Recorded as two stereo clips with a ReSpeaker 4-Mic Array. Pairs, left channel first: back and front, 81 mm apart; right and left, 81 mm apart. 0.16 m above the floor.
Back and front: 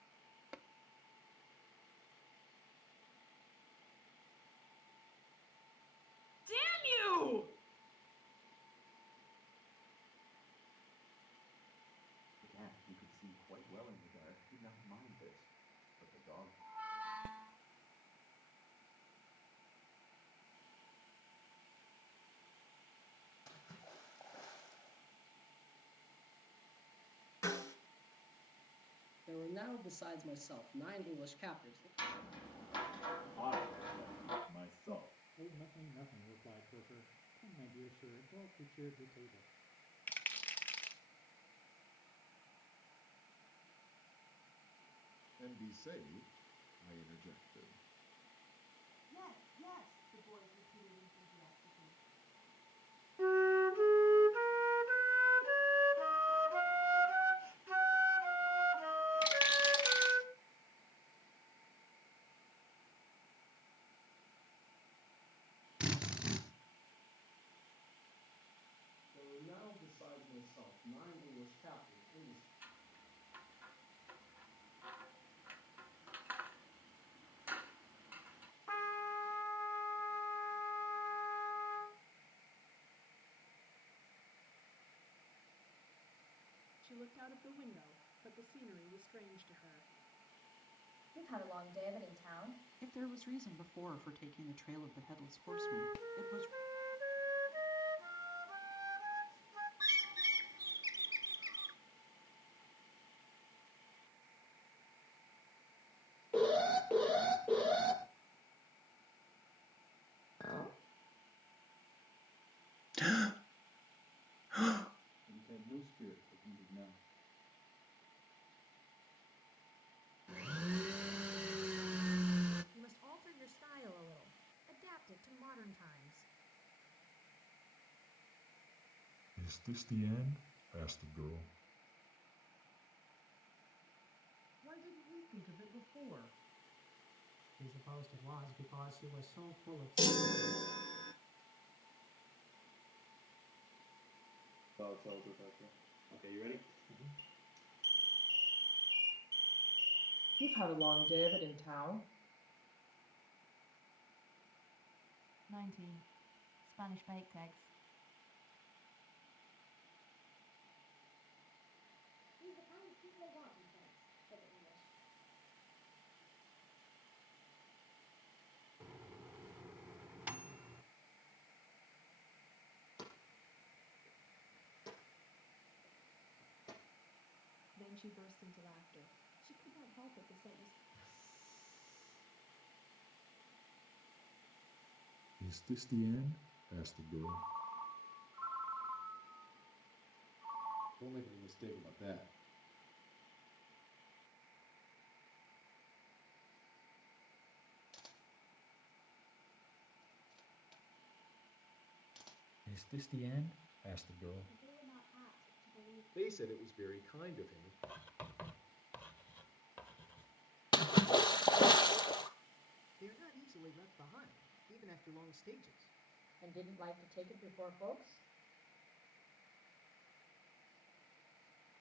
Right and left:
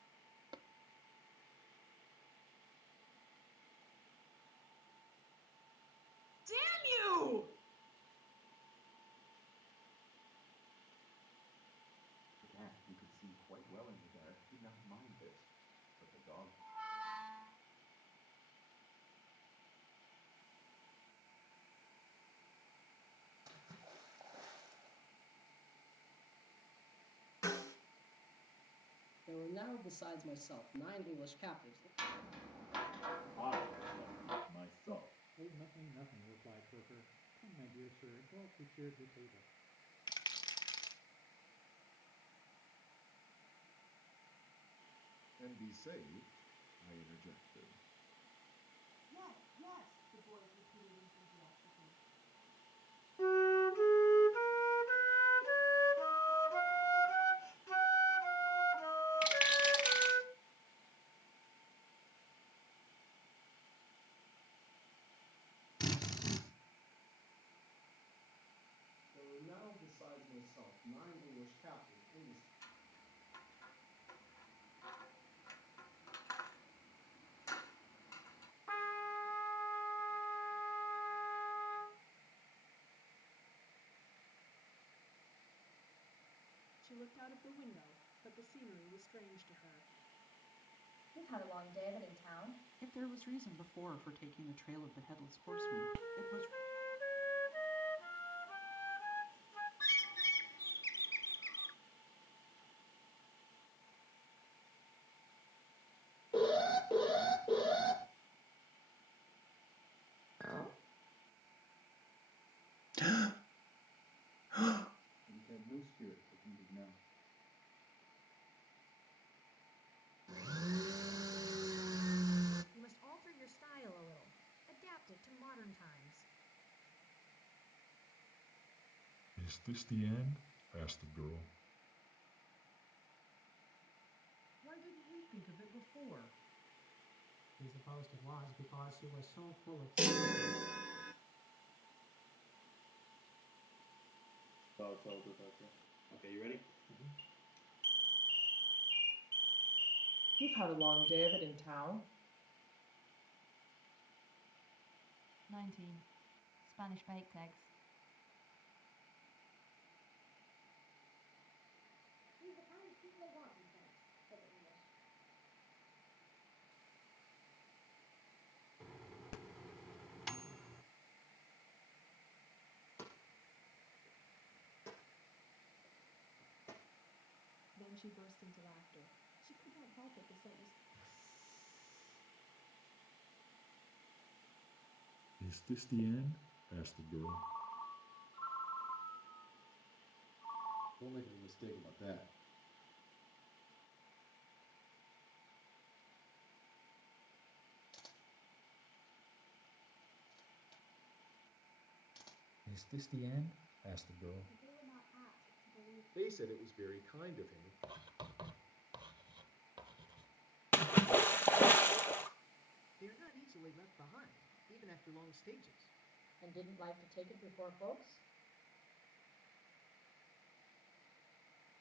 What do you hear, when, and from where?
0.5 s tapping: 80° left, 0.7 m
6.5 s a shout: 120° left, 1.6 m
12.4 s a man speaking: 135° right, 8 m
16.6 s a squeak: 35° left, 0.5 m
23.5 s a splash: 135° left, 7 m
27.4 s a snare drum: 130° right, 2.5 m
29.3 s a man speaking: 90° right, 3 m
32.0 s scissors: 170° left, 6.5 m
33.4 s a man speaking: 120° right, 8 m
35.4 s a man speaking: 150° left, 2.5 m
40.1 s a rattle: 110° right, 1.2 m
45.4 s a man speaking: 130° right, 2.5 m
49.1 s a woman speaking: 130° left, 6.5 m
53.2 s a flute: 55° right, 1.0 m
59.2 s a rattle: 165° left, 3 m
65.8 s a drill: 75° right, 3 m
69.1 s a man speaking: 170° left, 9 m
72.6 s scissors: 60° right, 0.7 m
78.7 s a trumpet: 140° right, 1.9 m
86.8 s a woman speaking: 70° right, 2.5 m
91.2 s a woman speaking: 90° right, 7.5 m
92.8 s a woman speaking: 125° right, 1.5 m
95.5 s a flute: 35° right, 0.6 m
99.8 s a bird: 45° right, 0.6 m
106.3 s an alarm: 105° right, 7 m
110.4 s a clink: 165° right, 2 m
112.9 s a gasp: 90° right, 1.7 m
115.3 s a man speaking: 130° right, 8 m
120.3 s a blender: 70° left, 0.7 m
122.7 s a woman speaking: 50° right, 1.8 m
129.4 s a man speaking: 35° right, 1.4 m
134.6 s a woman speaking: 40° right, 2.0 m
137.6 s a man speaking: 50° right, 4.5 m
140.0 s a chime: 165° left, 0.9 m
144.8 s an alarm: 40° right, 3.5 m
150.4 s a woman speaking: 170° left, 4 m
155.5 s a woman speaking: 30° left, 1.2 m
162.4 s a woman speaking: 165° left, 8.5 m
168.8 s a microwave: 20° right, 1.0 m
173.0 s hammering: 150° right, 6 m
177.8 s a woman speaking: 105° right, 3 m
180.9 s a hiss: 145° left, 9.5 m
185.4 s a man speaking: 40° right, 2.5 m
187.2 s a ringtone: 65° right, 5.5 m
191.0 s a man speaking: 90° right, 5.5 m
197.9 s a camera shutter: 85° right, 3 m
202.7 s a man speaking: 120° left, 1.9 m
204.5 s a woman speaking: 135° right, 5 m
206.2 s a man speaking: 140° left, 2.5 m
207.8 s writing: 115° left, 1.3 m
210.7 s a splash: 155° right, 0.9 m
213.0 s a man speaking: 35° right, 1.2 m
216.4 s a woman speaking: 70° right, 6 m